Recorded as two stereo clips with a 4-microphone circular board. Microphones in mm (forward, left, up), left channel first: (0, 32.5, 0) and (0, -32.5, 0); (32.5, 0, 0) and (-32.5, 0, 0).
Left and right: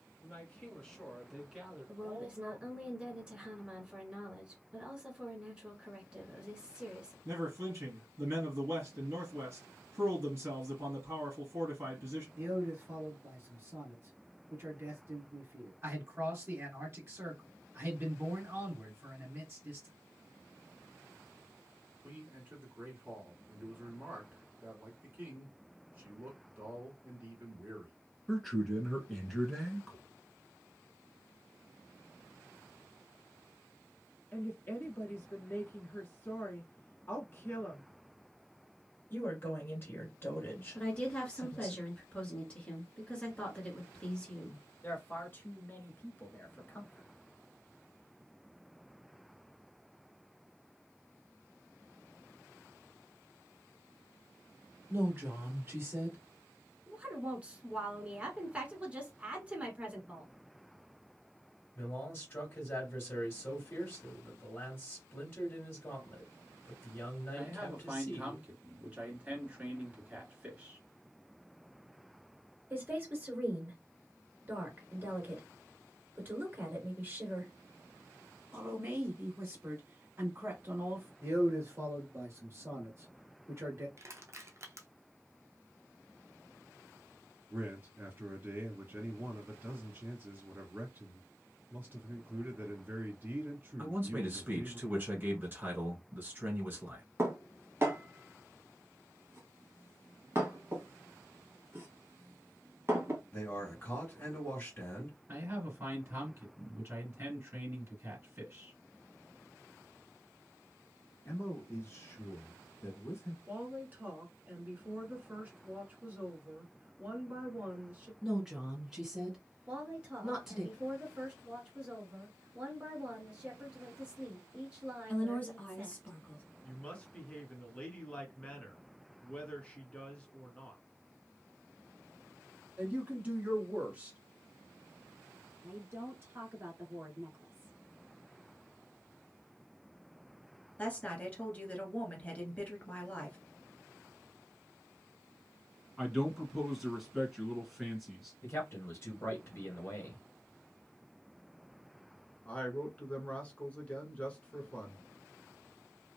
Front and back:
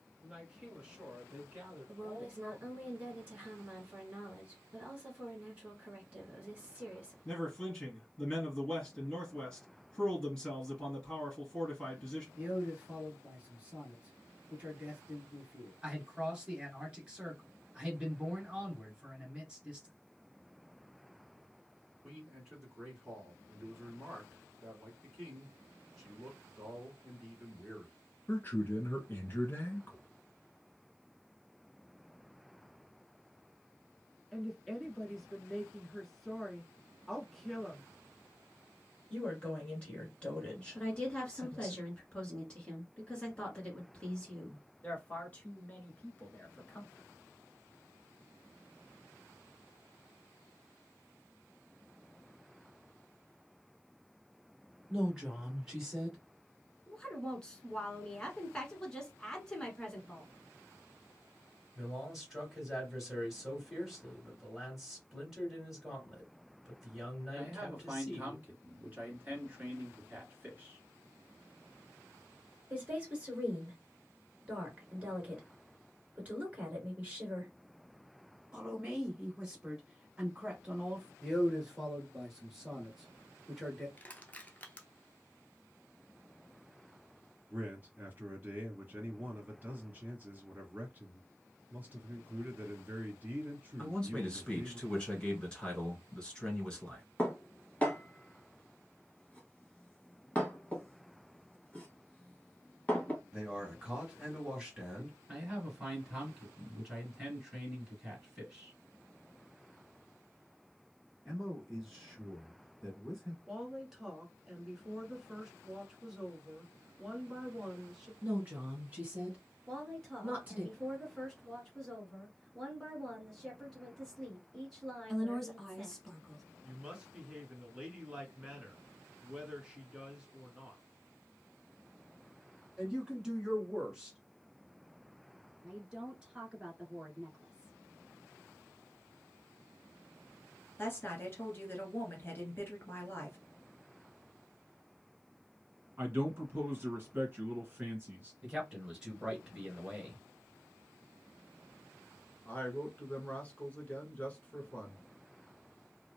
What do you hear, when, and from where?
0.2 s a man speaking: 105° left, 1.4 m; by 2.8 s 130° right, 1.8 m
1.9 s a woman speaking: 145° right, 1.7 m
7.2 s a man speaking: 65° right, 1.5 m
12.4 s a man speaking: 115° right, 1.9 m
15.8 s a man speaking: 110° right, 1.9 m
22.0 s a man speaking: 95° right, 1.9 m
28.3 s a man speaking: 5° left, 1.4 m
34.3 s a woman speaking: 85° left, 1.3 m
39.1 s a woman speaking: 65° left, 1.8 m
40.8 s a woman speaking: 45° left, 1.6 m
44.8 s a man speaking: 55° left, 1.3 m
54.9 s a woman speaking: 105° right, 1.9 m
56.9 s a woman speaking: 60° right, 1.1 m
61.8 s a man speaking: 105° left, 2.0 m
67.4 s a man speaking: 140° right, 2.0 m
72.7 s a woman speaking: 120° right, 1.9 m
78.5 s a woman speaking: 110° right, 1.8 m
81.2 s a man speaking: 95° right, 1.6 m
84.0 s crushing: 60° right, 0.6 m
87.5 s a man speaking: 130° right, 2.5 m
93.8 s a man speaking: 60° right, 1.4 m
97.2 s dishes clattering: 60° right, 1.3 m
103.3 s a man speaking: 110° left, 2.0 m
105.3 s a man speaking: 100° right, 2 m
111.2 s a man speaking: 90° left, 1.5 m
113.5 s a woman speaking: 105° right, 1.3 m
118.2 s a woman speaking: 165° right, 1.6 m
119.7 s a woman speaking: 70° right, 1.2 m
125.1 s a woman speaking: 75° left, 1.1 m
126.6 s a woman speaking: 125° left, 1.1 m
132.8 s a woman speaking: 110° right, 1.3 m
135.6 s a woman speaking: 110° right, 1.6 m
140.8 s a woman speaking: 35° left, 1.3 m
146.0 s a man speaking: 175° right, 1.6 m
148.4 s a man speaking: 100° left, 1.8 m
152.4 s a man speaking: 40° left, 1.1 m